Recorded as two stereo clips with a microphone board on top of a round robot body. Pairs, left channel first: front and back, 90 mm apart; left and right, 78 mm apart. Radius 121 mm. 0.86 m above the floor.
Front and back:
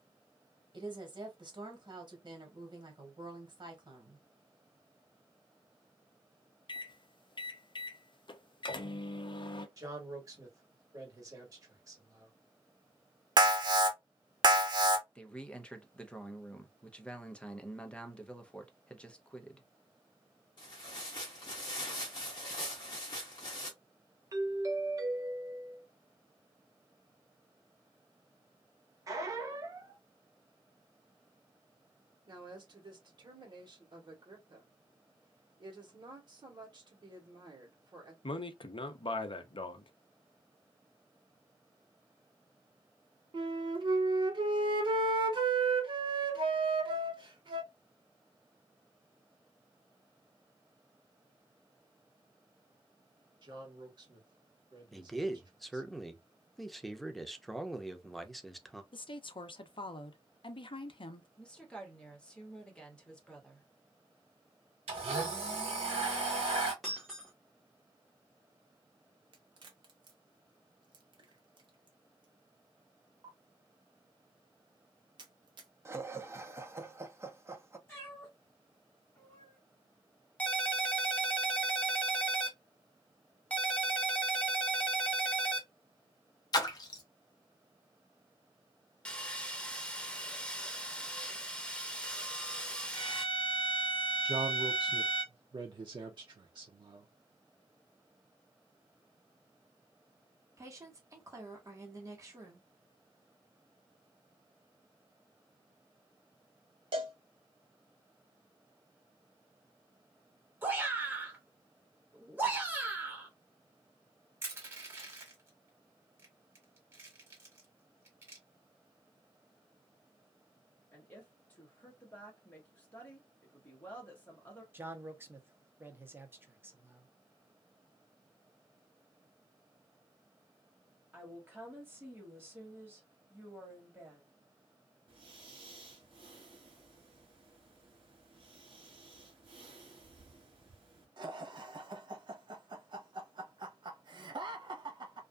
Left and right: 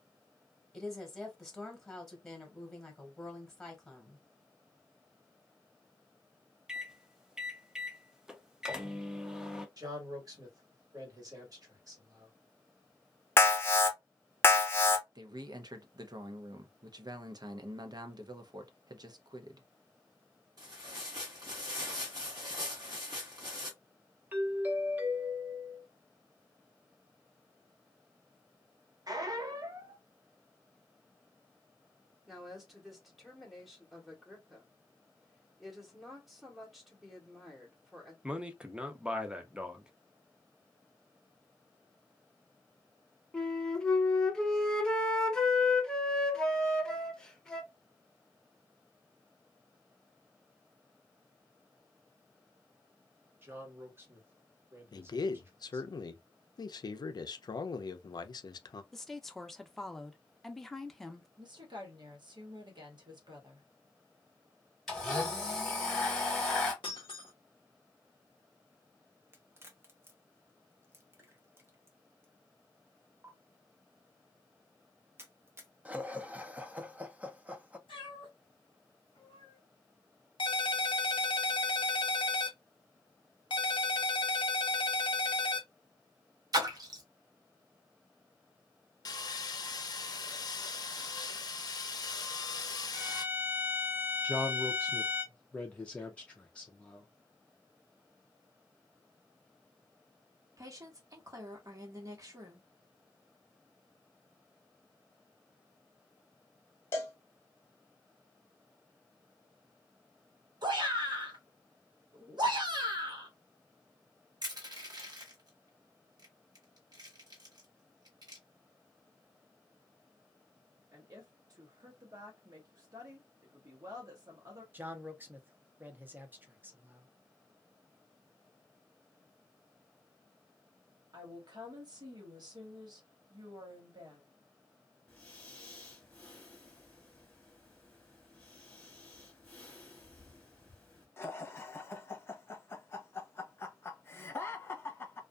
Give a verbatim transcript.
It is as if the storm clouds within are moving like a whirling cyclone. John Rokesmith read his abstracts aloud. They re-entered the drawing room, which Valentine and Madame de Villefort had just quitted. Now, as to this determination of Agrippa, it is not so much to be admired, for at money could not buy that dog. John Rokesmith read his They did, certainly. They favored as strongly of mice as Tom. The state's horse had followed, and behind him, Mister Gardinier soon rode again to his brother. John Rokesmith read his abstracts aloud. Patience and Clara are in the next room. And if to hurt the back make you study, it would be well that some other... John Rokesmith read his abstracts aloud. I will come and see you as soon as you are in bed.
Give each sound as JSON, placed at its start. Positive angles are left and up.
{"t": 0.7, "sound": "a woman speaking", "azimuth_deg": 175, "distance_m": 1.6}
{"t": 6.7, "sound": "a microwave", "azimuth_deg": -10, "distance_m": 0.5}
{"t": 9.8, "sound": "a man speaking", "azimuth_deg": -130, "distance_m": 1.6}
{"t": 13.4, "sound": "an alarm", "azimuth_deg": 150, "distance_m": 0.7}
{"t": 15.2, "sound": "a man speaking", "azimuth_deg": -80, "distance_m": 0.6}
{"t": 20.6, "sound": "tearing paper", "azimuth_deg": -45, "distance_m": 0.6}
{"t": 24.3, "sound": "a doorbell", "azimuth_deg": -150, "distance_m": 1.1}
{"t": 29.1, "sound": "a squeak", "azimuth_deg": -130, "distance_m": 0.7}
{"t": 32.3, "sound": "a woman speaking", "azimuth_deg": 180, "distance_m": 1.3}
{"t": 38.2, "sound": "a man speaking", "azimuth_deg": -15, "distance_m": 0.5}
{"t": 43.3, "sound": "a flute", "azimuth_deg": 170, "distance_m": 0.8}
{"t": 53.4, "sound": "a man speaking", "azimuth_deg": -150, "distance_m": 1.3}
{"t": 54.9, "sound": "a man speaking", "azimuth_deg": 90, "distance_m": 0.5}
{"t": 58.9, "sound": "a woman speaking", "azimuth_deg": 5, "distance_m": 0.6}
{"t": 61.4, "sound": "a woman speaking", "azimuth_deg": -80, "distance_m": 1.2}
{"t": 64.9, "sound": "a blender", "azimuth_deg": 170, "distance_m": 1.4}
{"t": 66.8, "sound": "breaking glass", "azimuth_deg": 85, "distance_m": 0.5}
{"t": 69.3, "sound": "a crack", "azimuth_deg": -150, "distance_m": 0.9}
{"t": 75.8, "sound": "laughter", "azimuth_deg": -150, "distance_m": 0.8}
{"t": 77.9, "sound": "a cat meowing", "azimuth_deg": 65, "distance_m": 0.5}
{"t": 80.4, "sound": "a ringtone", "azimuth_deg": 75, "distance_m": 0.7}
{"t": 86.5, "sound": "a splash", "azimuth_deg": -45, "distance_m": 0.6}
{"t": 89.0, "sound": "sawing", "azimuth_deg": 75, "distance_m": 0.7}
{"t": 92.9, "sound": "a violin", "azimuth_deg": -30, "distance_m": 0.8}
{"t": 94.2, "sound": "a man speaking", "azimuth_deg": 165, "distance_m": 0.6}
{"t": 100.6, "sound": "a woman speaking", "azimuth_deg": -130, "distance_m": 1.4}
{"t": 106.9, "sound": "a cowbell", "azimuth_deg": 150, "distance_m": 0.5}
{"t": 110.6, "sound": "a shout", "azimuth_deg": -110, "distance_m": 1.3}
{"t": 114.4, "sound": "crushing", "azimuth_deg": -120, "distance_m": 1.7}
{"t": 120.9, "sound": "a woman speaking", "azimuth_deg": -65, "distance_m": 1.0}
{"t": 124.7, "sound": "a man speaking", "azimuth_deg": -135, "distance_m": 0.9}
{"t": 131.1, "sound": "a woman speaking", "azimuth_deg": -115, "distance_m": 1.5}
{"t": 135.1, "sound": "breathing", "azimuth_deg": 165, "distance_m": 1.5}
{"t": 141.2, "sound": "laughter", "azimuth_deg": 150, "distance_m": 0.9}